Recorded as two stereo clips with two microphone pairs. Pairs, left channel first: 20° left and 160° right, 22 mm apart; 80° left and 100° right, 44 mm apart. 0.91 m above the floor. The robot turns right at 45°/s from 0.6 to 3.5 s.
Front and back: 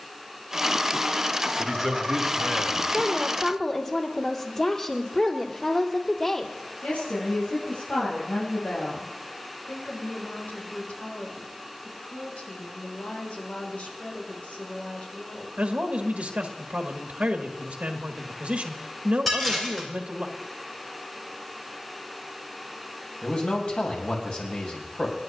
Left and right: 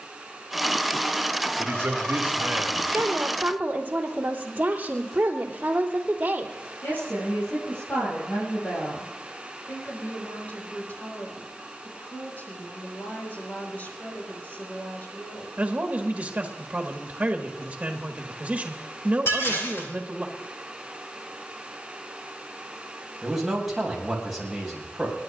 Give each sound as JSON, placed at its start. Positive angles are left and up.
{"t": 1.6, "sound": "a man speaking", "azimuth_deg": -85, "distance_m": 2.5}
{"t": 2.9, "sound": "a woman speaking", "azimuth_deg": -70, "distance_m": 3.0}
{"t": 6.8, "sound": "a woman speaking", "azimuth_deg": 40, "distance_m": 8.0}
{"t": 9.7, "sound": "a woman speaking", "azimuth_deg": 35, "distance_m": 5.5}
{"t": 15.6, "sound": "a man speaking", "azimuth_deg": -155, "distance_m": 1.7}
{"t": 19.3, "sound": "dishes clattering", "azimuth_deg": 105, "distance_m": 3.0}
{"t": 23.2, "sound": "a man speaking", "azimuth_deg": -15, "distance_m": 6.0}